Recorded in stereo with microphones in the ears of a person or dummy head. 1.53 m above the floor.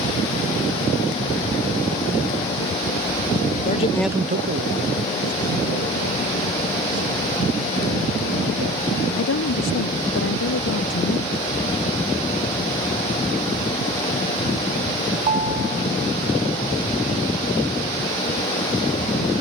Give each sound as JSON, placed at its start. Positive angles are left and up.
{"t": 3.6, "sound": "a man speaking", "side_deg": 35}
{"t": 9.2, "sound": "a woman speaking", "side_deg": 65}
{"t": 15.2, "sound": "a ringtone", "side_deg": -30}